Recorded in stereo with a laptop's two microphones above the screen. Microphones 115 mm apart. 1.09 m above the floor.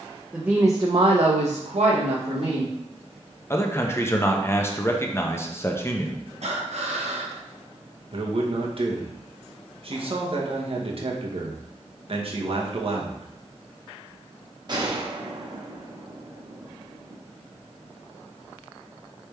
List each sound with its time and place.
0.3 s a woman speaking: 10° right (ahead or behind), 0.8 m; by 2.7 s 50° right (ahead or behind), 1.4 m
3.5 s a man speaking: 20° left (ahead or behind), 0.6 m
6.4 s breathing: 70° right (ahead or behind), 0.7 m
8.1 s a man speaking: 50° right (ahead or behind), 1.1 m
14.7 s a gunshot: 40° right (ahead or behind), 0.7 m